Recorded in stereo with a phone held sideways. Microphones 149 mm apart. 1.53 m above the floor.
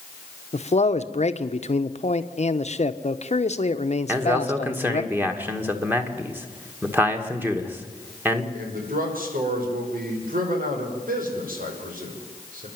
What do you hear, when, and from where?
0.5 s a man speaking: 45° left (ahead or behind), 0.9 m
4.1 s a man speaking: 10° right (ahead or behind), 2 m
8.5 s a man speaking: 65° right (ahead or behind), 5.5 m